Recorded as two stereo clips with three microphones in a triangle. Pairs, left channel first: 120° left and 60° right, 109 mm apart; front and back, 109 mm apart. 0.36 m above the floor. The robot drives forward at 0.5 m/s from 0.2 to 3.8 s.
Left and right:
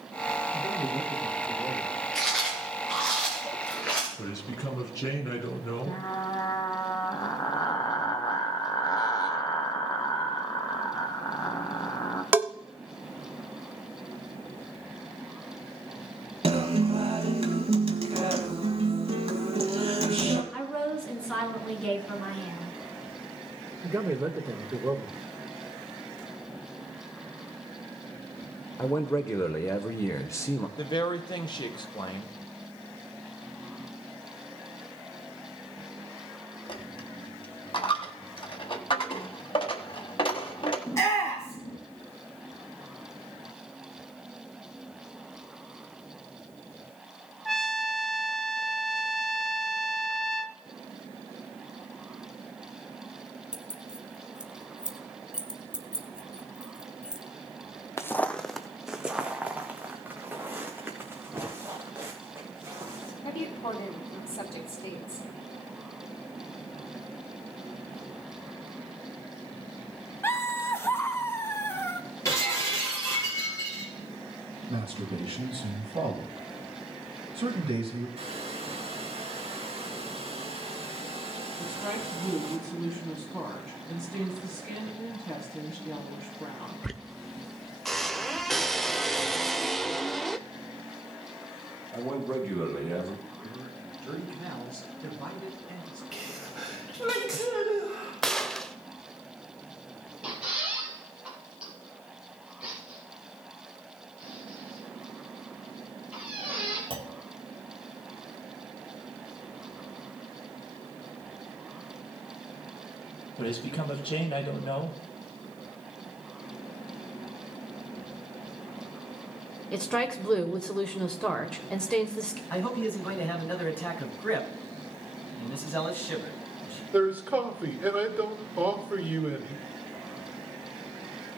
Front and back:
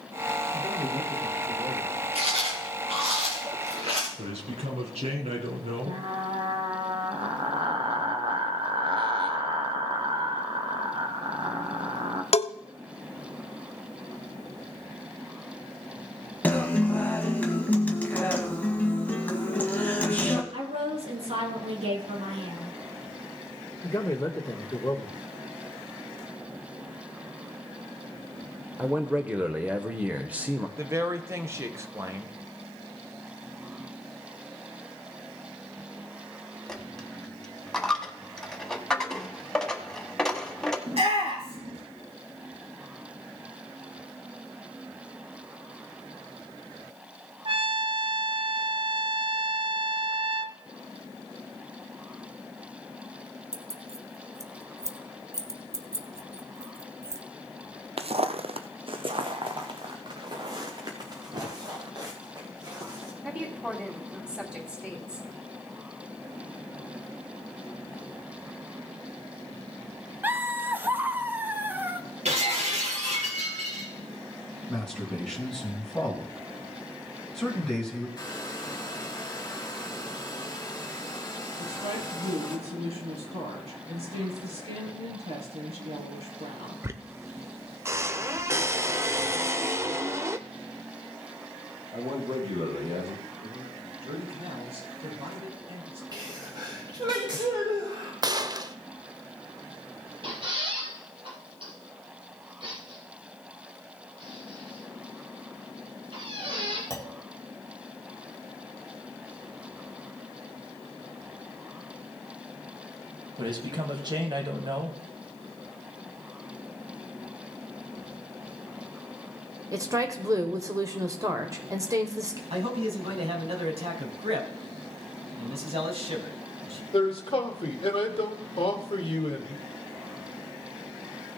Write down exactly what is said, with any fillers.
What has become of Jane, I don't know. I rose and silently gave her my hand. You got me look at them, too open. I went regularly every year, see my... The very thing, she explained. Ass! Have you reported subject states? Masturbation soon followed. Certain days he would... Describes blue with solution of starch and stains the skin and intestines yellowish brown. I went regularly as a... Dirty canals divided and... What has become of Jane, I don't know. It strikes blue with solution of starch and stains the skin. I hope he isn't going to have another attack of grip. And Missus Ellis shivered. There's coffee, and I don't offer you any.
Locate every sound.
0.5 s a man speaking: 140° right, 5.5 m; by 1.9 s 145° right, 6 m
2.1 s chewing: 155° right, 3.5 m; by 4.1 s 160° right, 4 m
4.2 s a man speaking: straight behind, 3.5 m
5.8 s frying: 160° left, 1.5 m
12.3 s a bell: 15° left, 0.6 m
16.4 s a guitar: 75° right, 1.7 m
20.5 s a woman speaking: 155° right, 4.5 m
23.8 s a man speaking: 30° right, 1.1 m
28.8 s a man speaking: 125° left, 0.9 m
30.8 s a woman speaking: 130° left, 1.2 m
36.7 s a dropped coin: 85° left, 1.3 m
40.9 s a shout: straight behind, 3.5 m
47.5 s a trumpet: 150° right, 0.5 m
53.5 s keys jangling: 135° right, 1.0 m
58.0 s footsteps: straight behind, 0.6 m; by 63.1 s 125° right, 4.5 m
63.2 s a woman speaking: 100° left, 3 m
70.2 s laughter: 145° left, 0.9 m
72.2 s breaking glass: straight behind, 4 m
74.7 s a man speaking: 85° right, 3.5 m
78.2 s a hair dryer: 50° right, 3.5 m
81.6 s a woman speaking: 155° right, 8 m
86.8 s a squeak: 155° right, 0.6 m
91.9 s a man speaking: 150° right, 7.5 m
93.2 s a man speaking: 160° right, 6 m
96.1 s a sneeze: 145° right, 2 m
98.2 s a gunshot: 155° right, 0.6 m
100.2 s a squeak: 140° right, 4 m
106.9 s a clunk: 60° right, 1.2 m
113.4 s a man speaking: 145° left, 2.5 m
119.7 s a woman speaking: 165° right, 1.4 m
122.5 s a man speaking: 170° right, 3.5 m
126.9 s a man speaking: 10° left, 1.3 m